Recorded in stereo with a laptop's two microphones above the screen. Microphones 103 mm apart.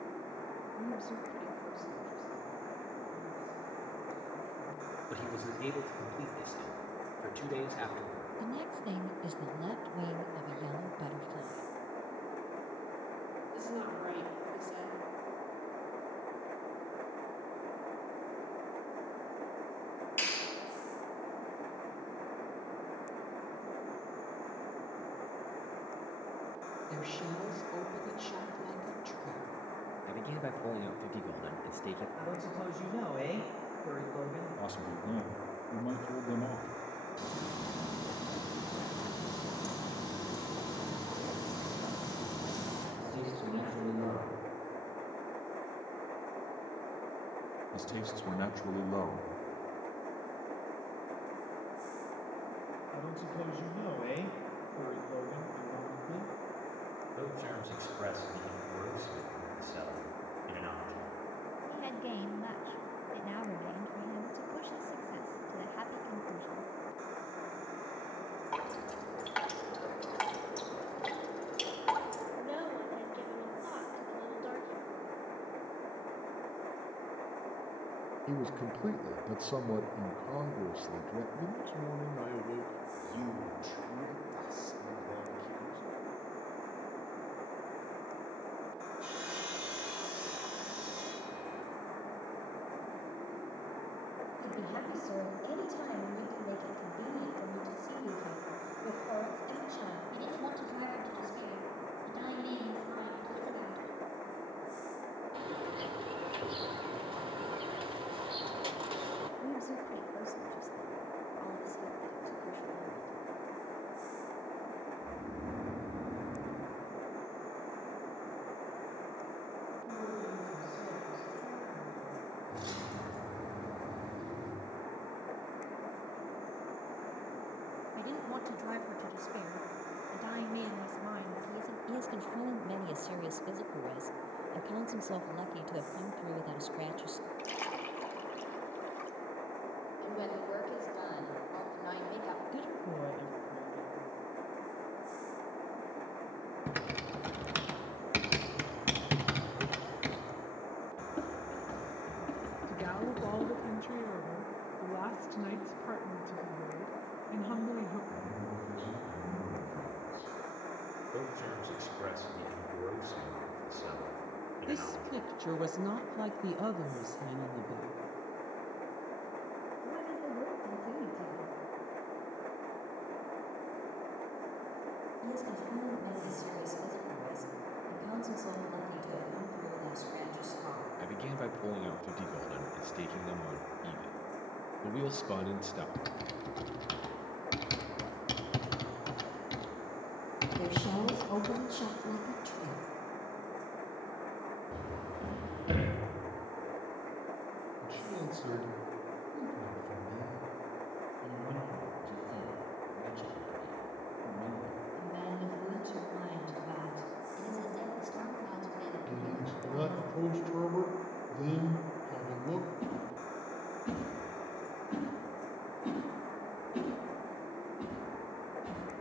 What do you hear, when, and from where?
0.8 s a woman speaking: 20° left (ahead or behind), 1.0 m; by 5.0 s 20° right (ahead or behind), 6 m
5.1 s a man speaking: 15° left (ahead or behind), 3 m
8.4 s a woman speaking: 50° right (ahead or behind), 0.8 m
13.5 s a woman speaking: 80° right, 3 m
20.2 s a clap: 20° left (ahead or behind), 3.5 m
26.9 s a woman speaking: 5° left (ahead or behind), 3 m
30.1 s a man speaking: 20° left (ahead or behind), 0.8 m
32.2 s a man speaking: 5° left (ahead or behind), 1.4 m
34.6 s a man speaking: 55° left (ahead or behind), 1.3 m
37.2 s frying: 45° left (ahead or behind), 7 m
43.0 s a man speaking: 85° right, 9.5 m
47.7 s a man speaking: 40° left (ahead or behind), 1.5 m
52.9 s a man speaking: 75° left (ahead or behind), 1.1 m
57.2 s a man speaking: 30° right (ahead or behind), 5 m
61.7 s a woman speaking: 20° left (ahead or behind), 0.6 m
68.5 s dripping: 10° left (ahead or behind), 2.5 m
72.4 s a woman speaking: 20° right (ahead or behind), 4 m
78.3 s a man speaking: 15° right (ahead or behind), 0.8 m
81.3 s a man speaking: 20° left (ahead or behind), 0.7 m
82.9 s a man speaking: 50° right (ahead or behind), 2 m
89.0 s sawing: 10° right (ahead or behind), 5.5 m
94.4 s a woman speaking: 40° left (ahead or behind), 5 m
100.1 s a woman speaking: 50° right (ahead or behind), 8 m
105.3 s a bird: 55° right (ahead or behind), 1.1 m
109.4 s a woman speaking: 25° left (ahead or behind), 1.9 m
115.0 s snoring: 70° right (ahead or behind), 1.4 m
119.9 s a woman speaking: 60° left (ahead or behind), 7.5 m
122.5 s a splash: 50° right (ahead or behind), 8.5 m
128.0 s a woman speaking: 30° right (ahead or behind), 1.3 m
131.9 s a woman speaking: 70° right (ahead or behind), 0.5 m
137.4 s a splash: 20° left (ahead or behind), 0.8 m
140.0 s a woman speaking: 50° left (ahead or behind), 2.5 m
142.5 s a woman speaking: 55° left (ahead or behind), 1.1 m
146.7 s typing on a keyboard: 20° right (ahead or behind), 1.1 m
151.0 s running footsteps: 25° left (ahead or behind), 5.5 m; by 153.7 s 10° left (ahead or behind), 6.5 m
152.7 s a woman speaking: 25° left (ahead or behind), 1.0 m
158.1 s a man speaking: 20° right (ahead or behind), 7 m
161.1 s a man speaking: 30° right (ahead or behind), 3 m
164.7 s a woman speaking: 40° right (ahead or behind), 0.5 m
169.8 s a woman speaking: 5° left (ahead or behind), 1.7 m
175.2 s a woman speaking: 35° right (ahead or behind), 6.5 m
181.0 s a man speaking: 10° left (ahead or behind), 0.7 m
185.9 s typing on a keyboard: 40° left (ahead or behind), 0.5 m
190.6 s a woman speaking: 55° left (ahead or behind), 2.5 m
194.7 s a drawer: 60° right (ahead or behind), 8.5 m
197.8 s a man speaking: 75° right (ahead or behind), 3.5 m
201.2 s a man speaking: 65° right (ahead or behind), 6 m
204.9 s a woman speaking: 15° right (ahead or behind), 3.5 m
207.4 s a woman speaking: 5° right (ahead or behind), 5 m
209.1 s a man speaking: 5° right (ahead or behind), 3.5 m
212.8 s a whoosh: 10° right (ahead or behind), 7 m